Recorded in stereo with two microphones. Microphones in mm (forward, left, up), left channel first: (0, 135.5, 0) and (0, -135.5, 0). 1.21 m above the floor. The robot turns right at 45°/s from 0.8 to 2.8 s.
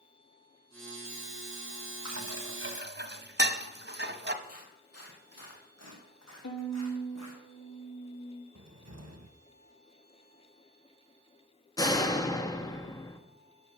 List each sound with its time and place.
2.0 s dishes clattering: 70° right (ahead or behind), 0.9 m; by 4.3 s 40° right (ahead or behind), 0.9 m
4.4 s footsteps: 55° left (ahead or behind), 2 m; by 7.4 s 75° left (ahead or behind), 4.5 m
6.4 s a violin: 80° left, 1.7 m
8.6 s a cupboard door: 70° right (ahead or behind), 1.1 m
11.8 s a door slam: 15° left (ahead or behind), 0.9 m